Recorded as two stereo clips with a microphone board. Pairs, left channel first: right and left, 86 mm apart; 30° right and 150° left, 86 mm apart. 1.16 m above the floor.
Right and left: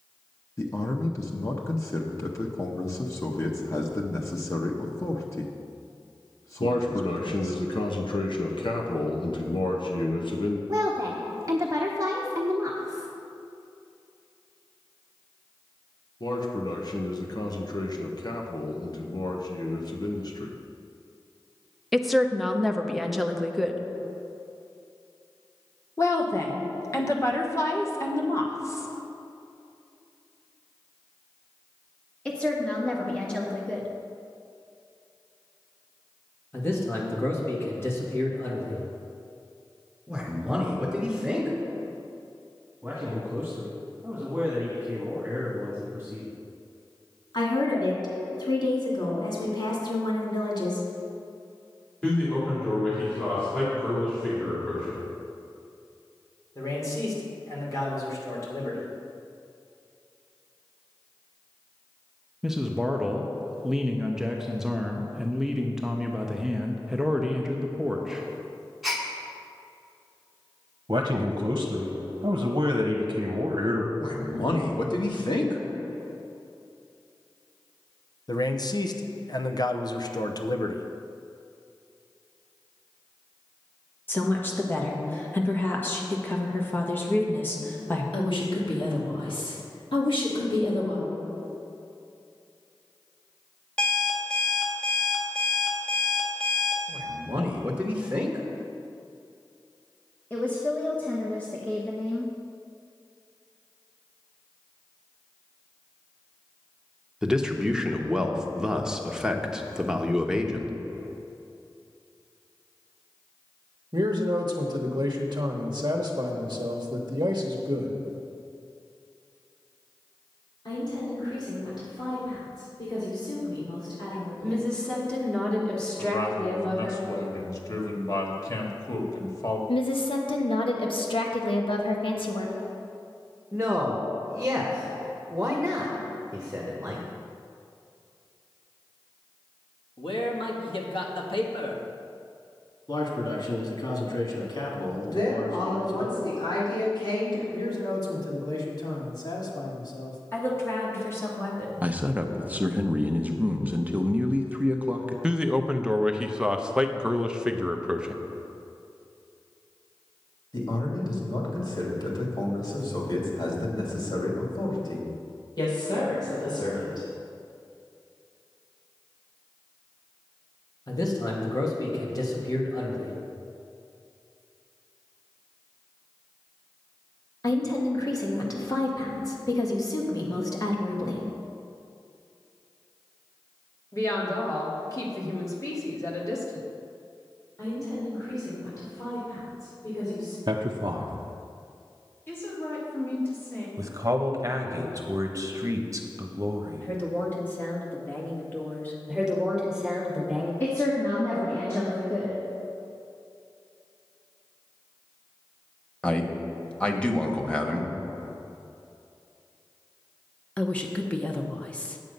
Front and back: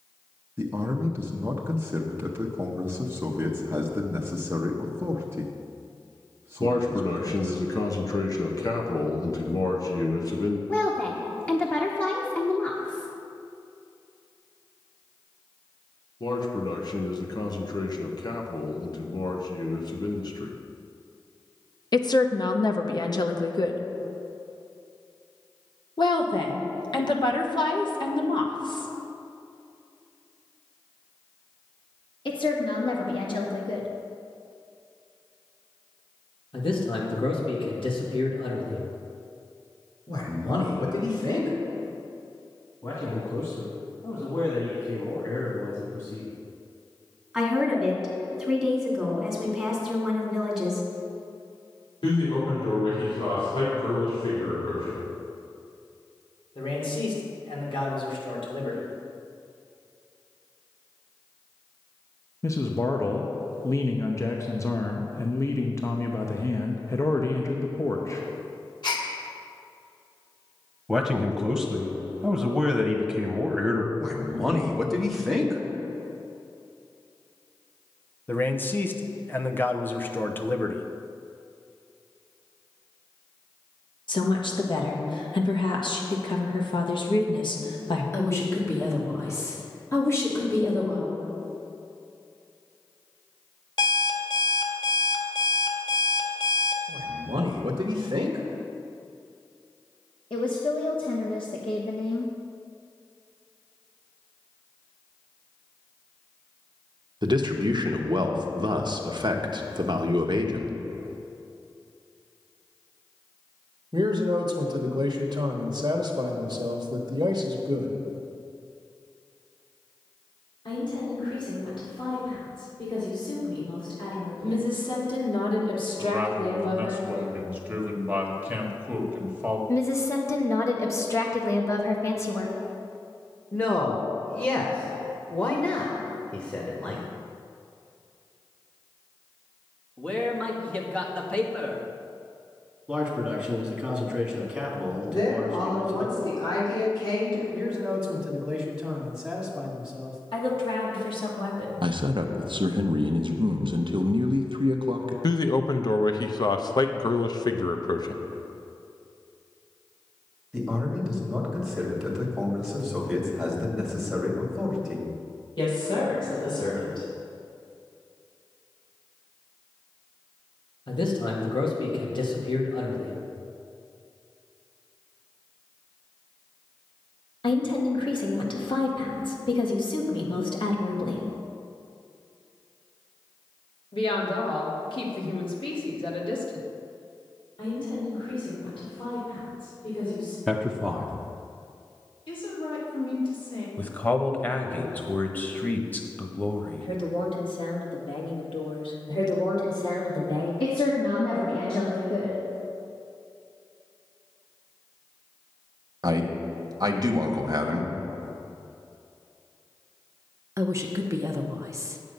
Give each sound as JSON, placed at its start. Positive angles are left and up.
{"t": 0.6, "sound": "a man speaking", "azimuth_deg": -145, "distance_m": 0.9}
{"t": 6.6, "sound": "a man speaking", "azimuth_deg": -75, "distance_m": 1.0}
{"t": 10.7, "sound": "a woman speaking", "azimuth_deg": 40, "distance_m": 0.9}
{"t": 16.2, "sound": "a man speaking", "azimuth_deg": -60, "distance_m": 1.1}
{"t": 21.9, "sound": "a woman speaking", "azimuth_deg": 0, "distance_m": 0.8}
{"t": 26.0, "sound": "a woman speaking", "azimuth_deg": -40, "distance_m": 1.3}
{"t": 32.2, "sound": "a woman speaking", "azimuth_deg": -15, "distance_m": 1.7}
{"t": 36.5, "sound": "a man speaking", "azimuth_deg": -30, "distance_m": 1.8}
{"t": 40.1, "sound": "a man speaking", "azimuth_deg": 5, "distance_m": 3.5}
{"t": 42.8, "sound": "a man speaking", "azimuth_deg": 15, "distance_m": 2.0}
{"t": 47.3, "sound": "a woman speaking", "azimuth_deg": -120, "distance_m": 3.0}
{"t": 52.0, "sound": "a man speaking", "azimuth_deg": -15, "distance_m": 3.5}
{"t": 56.5, "sound": "a man speaking", "azimuth_deg": -40, "distance_m": 3.0}
{"t": 62.4, "sound": "a man speaking", "azimuth_deg": 5, "distance_m": 0.8}
{"t": 68.8, "sound": "a gasp", "azimuth_deg": 0, "distance_m": 1.5}
{"t": 70.9, "sound": "a man speaking", "azimuth_deg": 60, "distance_m": 1.0}
{"t": 74.0, "sound": "a man speaking", "azimuth_deg": -120, "distance_m": 1.6}
{"t": 78.3, "sound": "a man speaking", "azimuth_deg": -90, "distance_m": 0.7}
{"t": 84.1, "sound": "a woman speaking", "azimuth_deg": -25, "distance_m": 1.5}
{"t": 88.1, "sound": "a woman speaking", "azimuth_deg": -85, "distance_m": 2.5}
{"t": 93.8, "sound": "an alarm clock", "azimuth_deg": -10, "distance_m": 1.8}
{"t": 96.9, "sound": "a man speaking", "azimuth_deg": 160, "distance_m": 1.0}
{"t": 100.3, "sound": "a woman speaking", "azimuth_deg": -15, "distance_m": 1.0}
{"t": 107.2, "sound": "a man speaking", "azimuth_deg": 170, "distance_m": 0.9}
{"t": 113.9, "sound": "a man speaking", "azimuth_deg": 115, "distance_m": 1.0}
{"t": 120.7, "sound": "a woman speaking", "azimuth_deg": -55, "distance_m": 3.5}
{"t": 124.4, "sound": "a woman speaking", "azimuth_deg": -15, "distance_m": 2.5}
{"t": 126.0, "sound": "a man speaking", "azimuth_deg": -135, "distance_m": 1.6}
{"t": 129.7, "sound": "a woman speaking", "azimuth_deg": -85, "distance_m": 1.3}
{"t": 133.5, "sound": "a man speaking", "azimuth_deg": 20, "distance_m": 1.4}
{"t": 140.0, "sound": "a man speaking", "azimuth_deg": -105, "distance_m": 1.7}
{"t": 142.9, "sound": "a man speaking", "azimuth_deg": -125, "distance_m": 2.5}
{"t": 145.1, "sound": "a woman speaking", "azimuth_deg": -60, "distance_m": 4.0}
{"t": 147.5, "sound": "a man speaking", "azimuth_deg": -130, "distance_m": 2.0}
{"t": 150.3, "sound": "a woman speaking", "azimuth_deg": -30, "distance_m": 2.5}
{"t": 151.8, "sound": "a man speaking", "azimuth_deg": 160, "distance_m": 0.7}
{"t": 155.2, "sound": "a man speaking", "azimuth_deg": 10, "distance_m": 0.6}
{"t": 160.5, "sound": "a man speaking", "azimuth_deg": -120, "distance_m": 2.5}
{"t": 165.6, "sound": "a woman speaking", "azimuth_deg": -55, "distance_m": 3.5}
{"t": 170.9, "sound": "a man speaking", "azimuth_deg": -50, "distance_m": 1.8}
{"t": 177.4, "sound": "a woman speaking", "azimuth_deg": -45, "distance_m": 1.7}
{"t": 183.9, "sound": "a woman speaking", "azimuth_deg": -40, "distance_m": 2.0}
{"t": 187.6, "sound": "a woman speaking", "azimuth_deg": -45, "distance_m": 4.0}
{"t": 190.5, "sound": "a man speaking", "azimuth_deg": 55, "distance_m": 0.7}
{"t": 192.3, "sound": "a woman speaking", "azimuth_deg": -25, "distance_m": 3.5}
{"t": 193.8, "sound": "a man speaking", "azimuth_deg": 40, "distance_m": 1.2}
{"t": 196.8, "sound": "a woman speaking", "azimuth_deg": -25, "distance_m": 2.0}
{"t": 199.1, "sound": "a woman speaking", "azimuth_deg": 5, "distance_m": 4.0}
{"t": 200.6, "sound": "a woman speaking", "azimuth_deg": -30, "distance_m": 1.9}
{"t": 206.0, "sound": "a man speaking", "azimuth_deg": -170, "distance_m": 1.2}
{"t": 210.6, "sound": "a woman speaking", "azimuth_deg": -160, "distance_m": 0.9}